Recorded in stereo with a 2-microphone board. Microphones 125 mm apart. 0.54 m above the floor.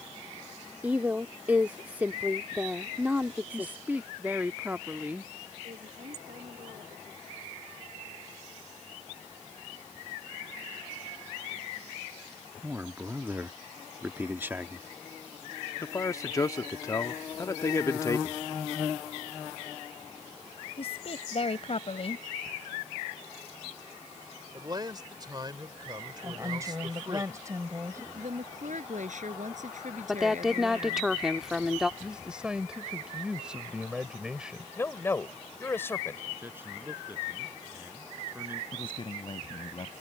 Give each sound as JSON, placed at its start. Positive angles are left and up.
{"t": 0.8, "sound": "a woman speaking", "side_deg": -15}
{"t": 3.5, "sound": "a woman speaking", "side_deg": -15}
{"t": 5.6, "sound": "a woman speaking", "side_deg": -85}
{"t": 12.6, "sound": "a man speaking", "side_deg": -15}
{"t": 15.8, "sound": "a man speaking", "side_deg": 25}
{"t": 20.8, "sound": "a woman speaking", "side_deg": 50}
{"t": 24.5, "sound": "a man speaking", "side_deg": -35}
{"t": 26.2, "sound": "a woman speaking", "side_deg": -25}
{"t": 28.1, "sound": "a woman speaking", "side_deg": -70}
{"t": 30.1, "sound": "a woman speaking", "side_deg": -5}
{"t": 32.0, "sound": "a man speaking", "side_deg": -5}
{"t": 34.8, "sound": "a man speaking", "side_deg": 20}
{"t": 36.4, "sound": "a man speaking", "side_deg": -15}
{"t": 38.7, "sound": "a man speaking", "side_deg": 40}